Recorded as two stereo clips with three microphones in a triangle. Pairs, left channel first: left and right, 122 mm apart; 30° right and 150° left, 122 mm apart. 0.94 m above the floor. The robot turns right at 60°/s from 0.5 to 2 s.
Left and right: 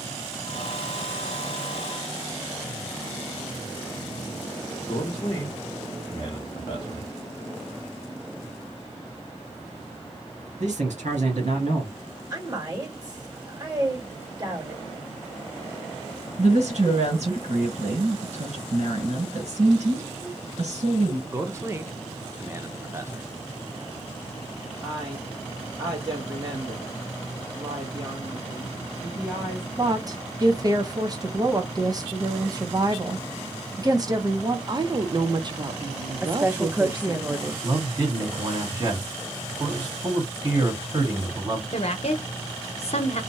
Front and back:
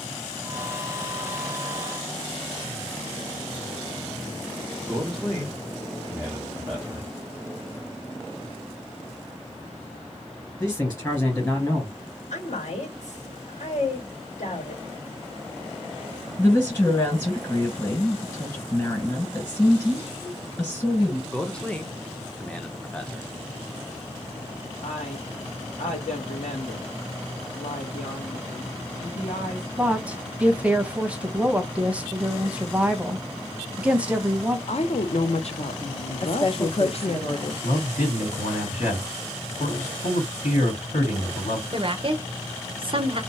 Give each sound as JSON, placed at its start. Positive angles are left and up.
{"t": 4.9, "sound": "a man speaking", "azimuth_deg": 60, "distance_m": 0.8}
{"t": 10.6, "sound": "a man speaking", "azimuth_deg": -90, "distance_m": 1.5}
{"t": 12.3, "sound": "a woman speaking", "azimuth_deg": -30, "distance_m": 1.6}
{"t": 16.4, "sound": "a woman speaking", "azimuth_deg": -90, "distance_m": 1.6}
{"t": 21.3, "sound": "a man speaking", "azimuth_deg": -100, "distance_m": 0.6}
{"t": 24.8, "sound": "a woman speaking", "azimuth_deg": -35, "distance_m": 1.0}
{"t": 29.8, "sound": "a woman speaking", "azimuth_deg": -135, "distance_m": 0.7}
{"t": 34.7, "sound": "a woman speaking", "azimuth_deg": -45, "distance_m": 0.6}
{"t": 36.2, "sound": "a woman speaking", "azimuth_deg": -20, "distance_m": 0.6}
{"t": 37.6, "sound": "a man speaking", "azimuth_deg": -30, "distance_m": 1.8}
{"t": 41.7, "sound": "a woman speaking", "azimuth_deg": 115, "distance_m": 0.7}